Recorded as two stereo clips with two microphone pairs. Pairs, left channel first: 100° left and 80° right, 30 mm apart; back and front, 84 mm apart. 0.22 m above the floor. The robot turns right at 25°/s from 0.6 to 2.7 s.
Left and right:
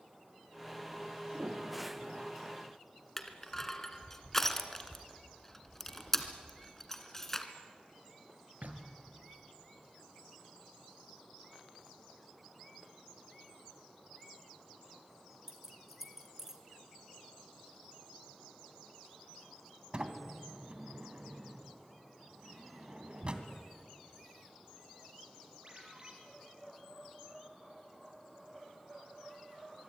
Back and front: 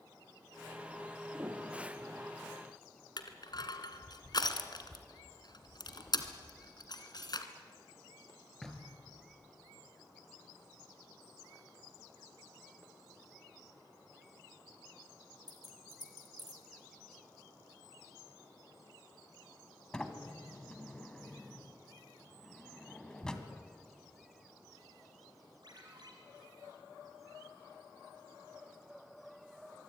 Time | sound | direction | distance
1.3 | a piano | 70° right | 4.5 m
3.2 | crushing | 170° left | 1.9 m
8.6 | knocking | 100° right | 2.5 m
15.5 | keys jangling | 10° right | 2 m
19.9 | a sliding door | 105° right | 1.8 m
25.6 | a ringtone | 25° right | 4.5 m